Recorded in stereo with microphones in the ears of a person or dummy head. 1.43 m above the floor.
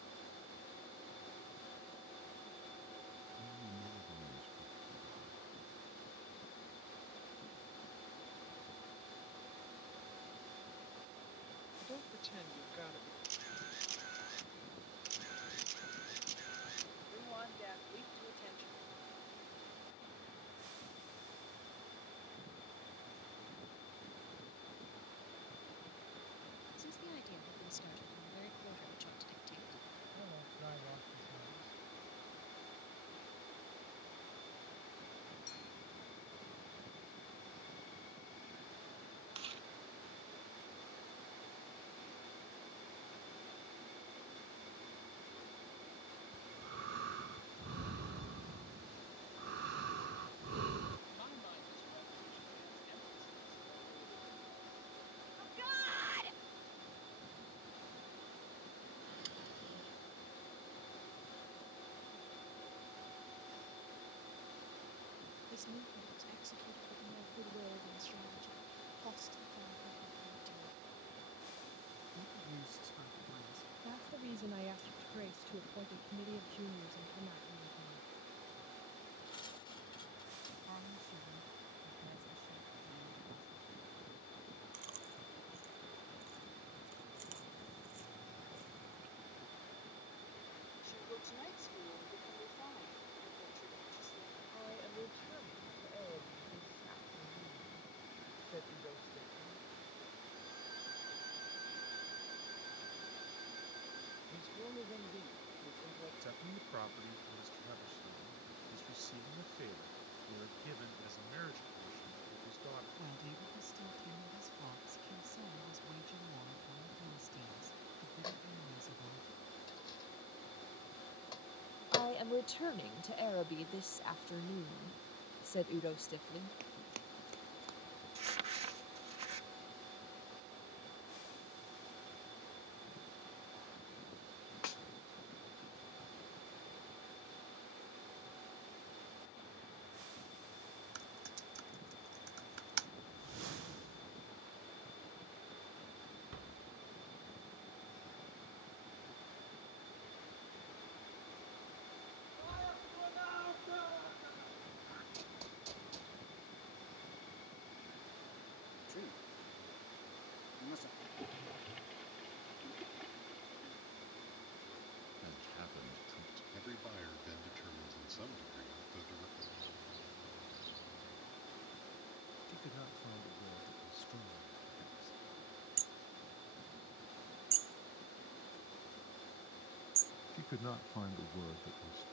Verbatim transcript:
Hum, novamente. Don't pretend you've gotta be We want that way too attention. Since the idea had been started in the very quarter which ought to dictate. I don't know, can I wash his hands? In my mind, this repetition adds emphasis more than anything. Oh God! This movement, executed with more goodwill than strategy, cost the Fennefer government dear. Don't use strike points. That's the reason I asked Grace to appoint a committee of juniors and come at him with me. Harlan shivered and passed the shaped hand across his face. She'll go to night school and become refined, I ventured anxiously. I am returning to Araby this afternoon, said Udo stiffly. He's grown his M D. His intellect... Accepting the property from Mister Heatherstone is receiving a favor you have given as a marriage portion with his daughter. While David was still tending his flocks, King Saul was waging war upon the Philistines, the bitter enemies of our... I am returning to Araby this afternoon, said Udo stiffly. True, said the boy. You must have... As it happened, trooped every buyer then determines in some degree the direct... She could not find a word that was strong enough for Heatherstone. She could not find a word that was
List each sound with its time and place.
3.4 s a man speaking: 35° right (ahead or behind)
11.8 s a woman speaking: centre (ahead or behind)
13.2 s a camera shutter: 55° right (ahead or behind)
17.0 s a woman speaking: 10° left (ahead or behind)
26.8 s a woman speaking: 55° left (ahead or behind)
30.1 s a man speaking: 60° right (ahead or behind)
35.5 s a clink: 55° left (ahead or behind)
39.4 s chewing: 30° right (ahead or behind)
46.3 s breathing: 60° right (ahead or behind)
51.1 s a woman speaking: 50° left (ahead or behind)
55.4 s a shout: 10° right (ahead or behind)
59.0 s a microwave: 70° right (ahead or behind)
65.5 s a woman speaking: 50° right (ahead or behind)
72.2 s a man speaking: 75° right (ahead or behind)
73.8 s a woman speaking: 35° right (ahead or behind)
79.2 s cutlery clinking: 25° left (ahead or behind)
80.6 s a woman speaking: 55° right (ahead or behind)
84.7 s chewing: 45° right (ahead or behind)
90.8 s a woman speaking: 15° left (ahead or behind)
94.5 s a woman speaking: 10° left (ahead or behind)
100.3 s a violin: 20° right (ahead or behind)
104.3 s a man speaking: 5° right (ahead or behind)
106.2 s a man speaking: 55° right (ahead or behind)
113.0 s a woman speaking: 40° right (ahead or behind)
118.2 s a microwave: 30° left (ahead or behind)
121.9 s a woman speaking: 25° left (ahead or behind)
126.6 s running footsteps: 45° right (ahead or behind); by 127.8 s 60° right (ahead or behind)
128.2 s crumpling: 30° right (ahead or behind)
134.6 s a snare drum: 80° left
140.9 s typing on a keyboard: 65° right (ahead or behind)
143.0 s a whoosh: 75° right (ahead or behind)
146.3 s a thud: 80° right
152.4 s a scream: 85° right
155.1 s running footsteps: 35° right (ahead or behind)
158.9 s a man speaking: 50° left (ahead or behind)
161.0 s a splash: centre (ahead or behind)
165.2 s a man speaking: 85° right
166.5 s a man speaking: centre (ahead or behind)
169.4 s a bird: 20° right (ahead or behind)
172.5 s a man speaking: 70° left (ahead or behind)
175.8 s hammering: 40° right (ahead or behind)
180.3 s a man speaking: 20° left (ahead or behind)